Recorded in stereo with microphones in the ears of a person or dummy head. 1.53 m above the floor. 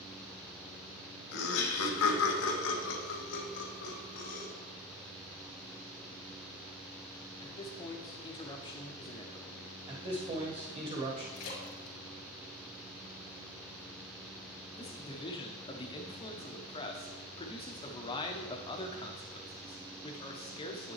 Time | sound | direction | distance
1.3 | laughter | 65° left (ahead or behind) | 1.1 m
7.4 | a man speaking | 25° left (ahead or behind) | 0.7 m
9.9 | a man speaking | 25° right (ahead or behind) | 1.5 m
11.3 | a splash | 80° left | 2.0 m
14.8 | a man speaking | 25° left (ahead or behind) | 0.7 m